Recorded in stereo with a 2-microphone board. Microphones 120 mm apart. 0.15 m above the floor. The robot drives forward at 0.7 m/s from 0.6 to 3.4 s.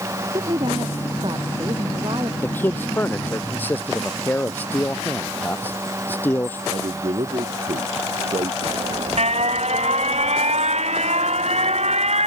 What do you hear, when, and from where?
0.3 s a woman speaking: 45° right (ahead or behind); by 2.3 s 40° right (ahead or behind)
2.4 s a man speaking: 15° left (ahead or behind)
6.7 s a man speaking: 60° right (ahead or behind)
8.6 s an alarm: 65° right (ahead or behind)